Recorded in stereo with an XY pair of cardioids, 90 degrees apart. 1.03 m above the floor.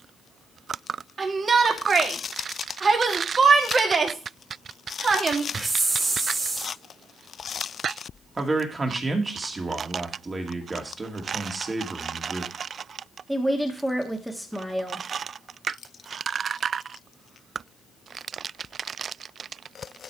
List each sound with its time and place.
1.2 s a shout: 40° right, 2 m
5.5 s a hiss: 25° right, 2.5 m
8.4 s a man speaking: 30° right, 2 m
13.3 s a woman speaking: 5° right, 1.5 m